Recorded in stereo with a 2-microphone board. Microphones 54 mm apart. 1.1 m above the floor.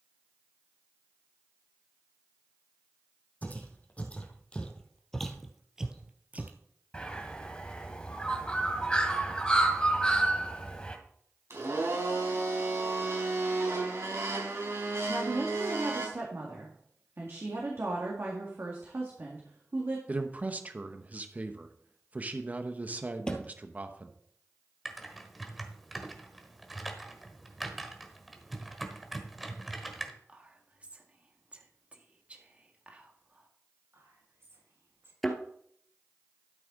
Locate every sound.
3.4 s footsteps: 30° left (ahead or behind), 2.5 m; by 6.6 s 35° right (ahead or behind), 1.3 m
6.9 s a bird: 20° left (ahead or behind), 1.7 m
11.5 s a blender: 65° right (ahead or behind), 3.5 m
15.1 s a woman speaking: 55° right (ahead or behind), 1.9 m
20.1 s a man speaking: 30° right (ahead or behind), 0.9 m
23.3 s a thud: 15° left (ahead or behind), 1.5 m
24.9 s typing on a keyboard: centre (ahead or behind), 1.3 m
30.3 s whispering: 25° right (ahead or behind), 1.7 m
33.9 s whispering: 60° right (ahead or behind), 5 m
35.2 s a thud: 5° left (ahead or behind), 1.6 m